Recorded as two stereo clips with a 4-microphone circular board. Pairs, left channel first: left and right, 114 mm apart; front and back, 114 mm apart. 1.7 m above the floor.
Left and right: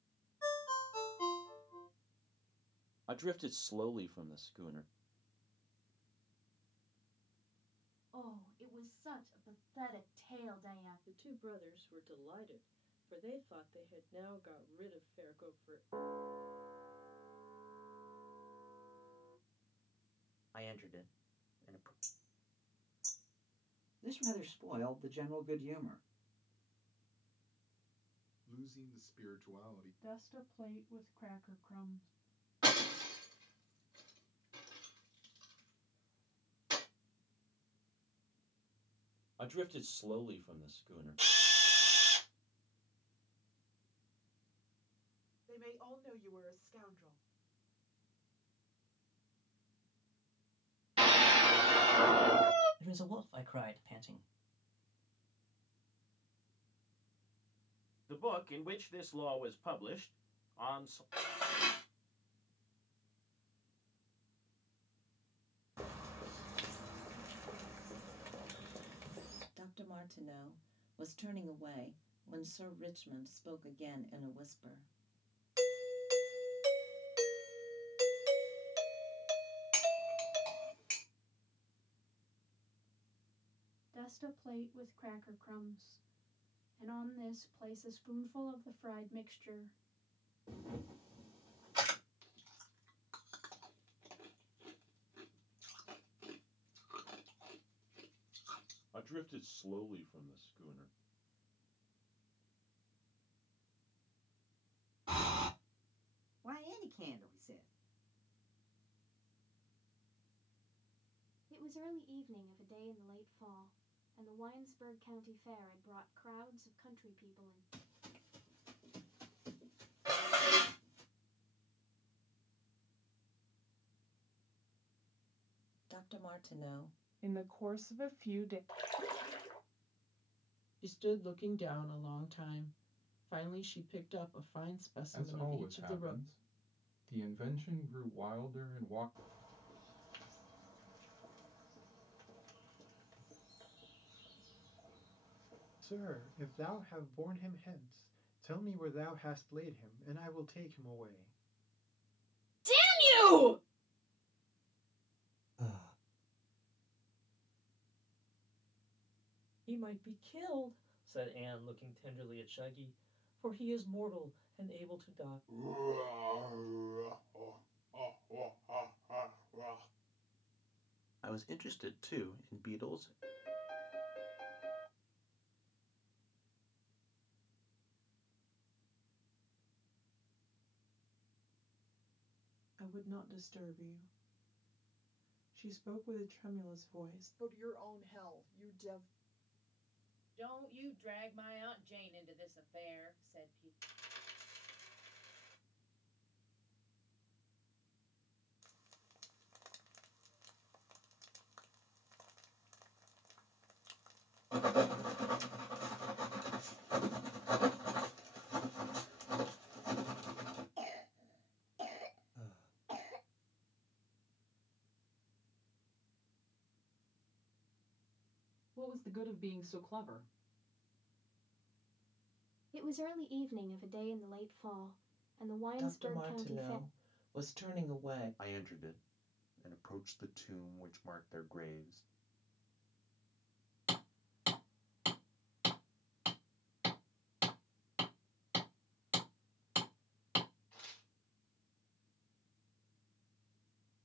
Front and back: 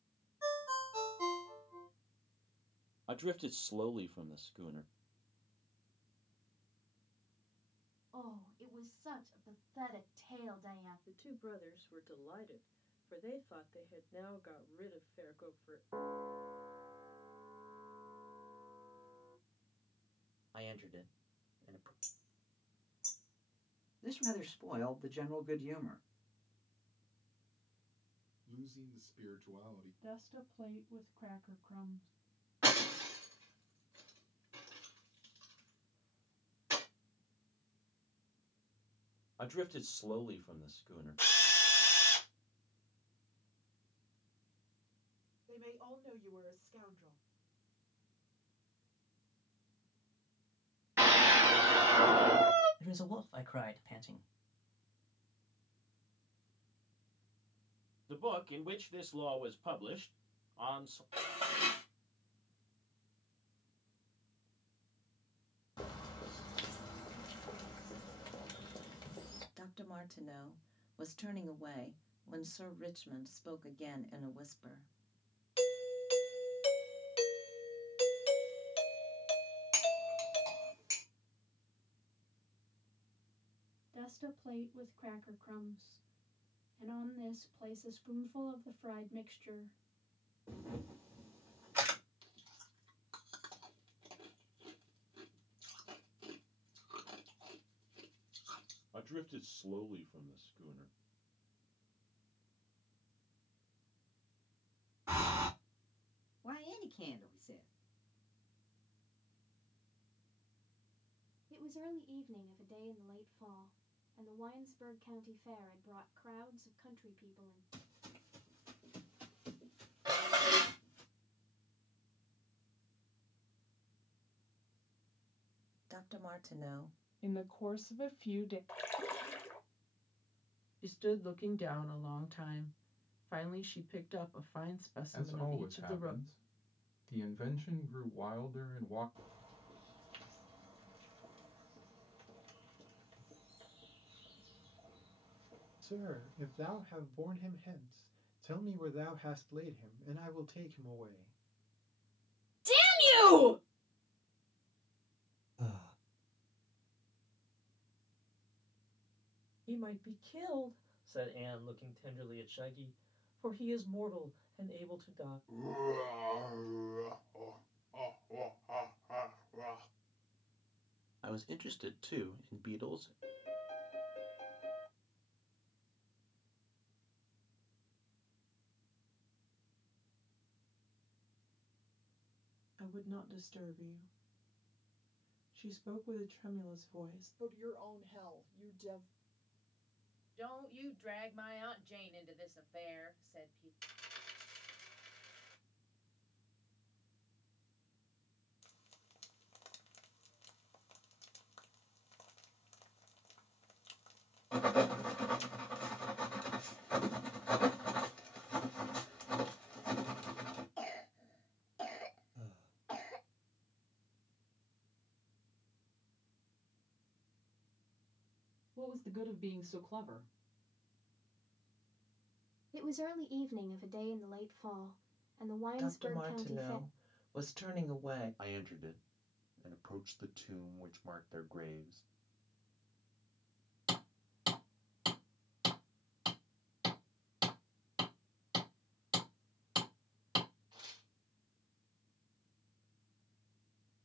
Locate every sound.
0.4 s a ringtone: 145° left, 1.3 m
3.1 s a man speaking: 145° right, 0.5 m
8.1 s a woman speaking: 125° right, 1.8 m
11.1 s a woman speaking: 65° right, 0.8 m
15.9 s a piano: 125° right, 0.6 m
20.5 s a man speaking: 160° left, 0.8 m
22.0 s hammering: 100° right, 0.9 m
24.0 s a man speaking: 90° right, 1.0 m
28.5 s a man speaking: 175° left, 1.5 m
30.0 s a woman speaking: 160° left, 1.0 m
32.6 s breaking glass: 125° right, 2 m
39.4 s a man speaking: 60° right, 1.1 m
41.2 s a drill: 70° right, 0.7 m
45.5 s a woman speaking: 170° right, 1.5 m
51.0 s a scream: 115° right, 0.9 m
52.8 s a man speaking: 55° right, 1.2 m
58.1 s a man speaking: 155° left, 1.0 m
61.1 s dishes clattering: 170° right, 1.8 m
65.8 s a bird: 30° right, 0.7 m
69.6 s a woman speaking: 85° right, 0.8 m
75.6 s a doorbell: 30° right, 0.6 m
79.7 s cutlery clinking: 160° left, 1.0 m
83.9 s a woman speaking: 145° right, 1.7 m
90.5 s a camera shutter: 120° right, 1.8 m
92.2 s chewing: 155° right, 1.1 m
98.9 s a man speaking: 170° left, 0.9 m
105.1 s breathing: 115° right, 1.8 m
106.4 s a man speaking: 30° right, 0.9 m
111.5 s a woman speaking: 140° right, 1.3 m
117.7 s footsteps: 155° right, 2 m; by 121.0 s 55° right, 2.0 m
120.0 s dishes clattering: 140° right, 1.1 m
125.9 s a woman speaking: 120° left, 0.6 m
127.2 s a woman speaking: 25° right, 0.7 m
128.7 s a splash: 60° left, 0.7 m
130.8 s a woman speaking: 75° left, 0.7 m
135.1 s a man speaking: 60° right, 1.2 m
139.2 s a bird: 150° right, 1.1 m
145.8 s a man speaking: 170° left, 0.9 m
152.7 s a shout: 140° right, 1.4 m
155.6 s breathing: 155° right, 1.5 m
159.7 s a man speaking: 125° right, 1.5 m
165.5 s laughter: 85° right, 1.0 m
171.2 s a man speaking: 150° left, 0.6 m
173.2 s a piano: 5° left, 0.6 m
182.8 s a woman speaking: 150° right, 1.3 m
187.4 s a woman speaking: 175° left, 1.2 m
190.4 s a woman speaking: 95° right, 1.2 m
193.8 s a dropped coin: 75° left, 1.0 m
198.6 s frying: 25° right, 0.6 m
204.5 s writing: 75° right, 1.7 m
210.8 s a cough: 80° right, 1.0 m
212.3 s breathing: 155° left, 0.8 m
218.8 s a woman speaking: 160° right, 1.0 m
222.7 s a woman speaking: 125° right, 1.1 m
225.8 s a woman speaking: 90° right, 1.2 m
228.4 s a man speaking: 140° left, 0.7 m
233.9 s hammering: 155° right, 1.9 m
240.7 s tearing paper: 160° left, 1.1 m